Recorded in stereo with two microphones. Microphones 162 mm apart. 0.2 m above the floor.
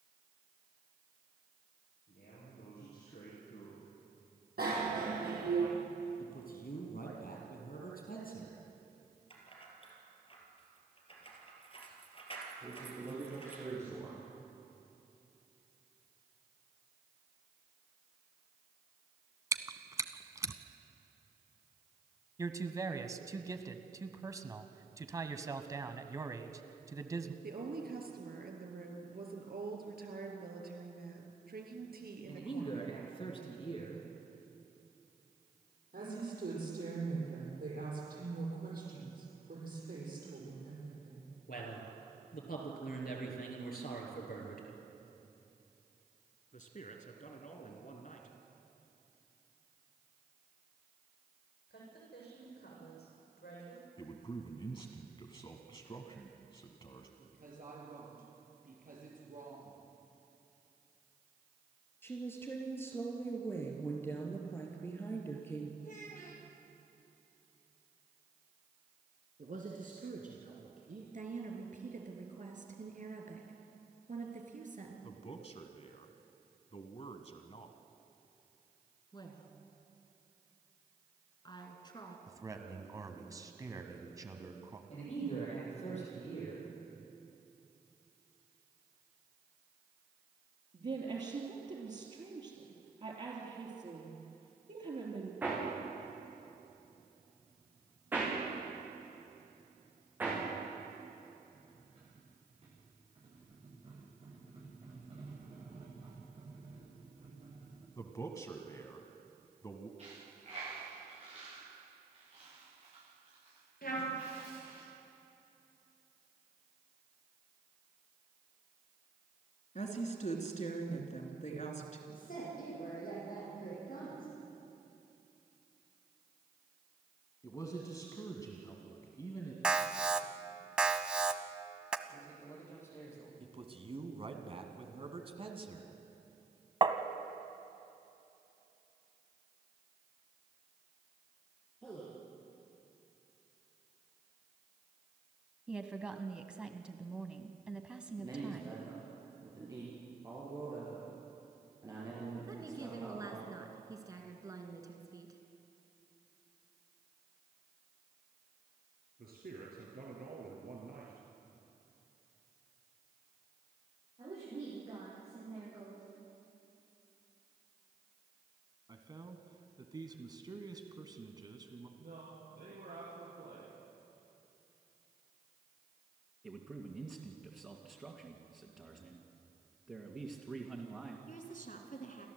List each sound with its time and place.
2.1 s a man speaking: 70° left (ahead or behind), 7 m; by 4.0 s 75° left (ahead or behind), 4.5 m
4.6 s a bicycle bell: 70° right (ahead or behind), 4.5 m
6.2 s a man speaking: 65° left (ahead or behind), 4.5 m
9.3 s keys jangling: 35° left (ahead or behind), 3.5 m
12.6 s a man speaking: 15° right (ahead or behind), 6.5 m
19.5 s chewing: 20° right (ahead or behind), 0.8 m
22.4 s a man speaking: 20° right (ahead or behind), 1.1 m
27.4 s a woman speaking: 70° right (ahead or behind), 3.5 m
32.3 s a man speaking: 35° left (ahead or behind), 3 m
35.9 s a woman speaking: 70° right (ahead or behind), 8.5 m
41.5 s a man speaking: 65° left (ahead or behind), 4 m
46.5 s a man speaking: 50° left (ahead or behind), 2 m
51.7 s a woman speaking: 85° left, 9 m
54.0 s a man speaking: 30° left (ahead or behind), 1.4 m
57.2 s a woman speaking: 60° right (ahead or behind), 5 m
62.0 s a woman speaking: 15° left (ahead or behind), 3 m
65.8 s a child speaking: 55° left (ahead or behind), 5 m
69.4 s a man speaking: 55° right (ahead or behind), 2 m
71.1 s a woman speaking: 55° right (ahead or behind), 3 m
75.0 s a man speaking: 40° left (ahead or behind), 1.3 m
79.1 s a woman speaking: 25° left (ahead or behind), 2.5 m
82.3 s a man speaking: 20° right (ahead or behind), 1.7 m
84.9 s a man speaking: 40° left (ahead or behind), 8.5 m
90.7 s a woman speaking: 45° right (ahead or behind), 3 m
95.4 s hammering: 10° right (ahead or behind), 7 m
101.5 s cutlery clinking: 40° right (ahead or behind), 9.5 m
108.0 s a man speaking: 20° left (ahead or behind), 1.3 m
110.0 s a dropped coin: 40° right (ahead or behind), 9 m
113.8 s a trumpet: 70° left (ahead or behind), 4.5 m
119.8 s a woman speaking: 50° left (ahead or behind), 2.5 m
122.1 s a woman speaking: 60° left (ahead or behind), 7.5 m
127.4 s a man speaking: 20° left (ahead or behind), 1.9 m
129.6 s an alarm: 5° right (ahead or behind), 0.8 m
132.1 s a man speaking: 15° left (ahead or behind), 6.5 m
133.4 s a man speaking: 35° right (ahead or behind), 1.9 m
136.8 s tapping: 30° right (ahead or behind), 1.1 m
141.8 s a man speaking: 5° left (ahead or behind), 4.5 m
145.7 s a woman speaking: 5° right (ahead or behind), 1.0 m
148.2 s a man speaking: 20° right (ahead or behind), 4.5 m
152.5 s a woman speaking: 20° right (ahead or behind), 2.0 m
159.2 s a man speaking: 70° right (ahead or behind), 3 m
164.2 s a woman speaking: 40° right (ahead or behind), 8.5 m
168.9 s a man speaking: 25° right (ahead or behind), 1.5 m
172.0 s a man speaking: 80° right, 7.5 m
176.4 s a man speaking: 5° right (ahead or behind), 1.9 m
181.3 s a woman speaking: 55° left (ahead or behind), 2.5 m